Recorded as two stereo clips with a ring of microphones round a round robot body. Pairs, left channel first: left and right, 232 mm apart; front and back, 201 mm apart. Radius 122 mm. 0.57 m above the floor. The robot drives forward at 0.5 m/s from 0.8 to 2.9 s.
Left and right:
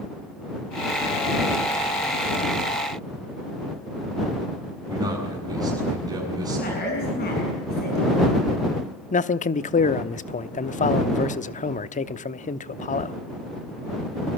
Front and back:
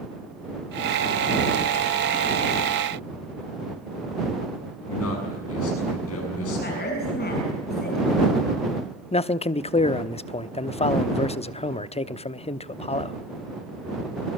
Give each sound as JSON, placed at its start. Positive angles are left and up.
{"t": 4.9, "sound": "a man speaking", "azimuth_deg": -15, "distance_m": 7.0}
{"t": 6.6, "sound": "a woman speaking", "azimuth_deg": 40, "distance_m": 6.0}
{"t": 9.1, "sound": "a man speaking", "azimuth_deg": 45, "distance_m": 1.0}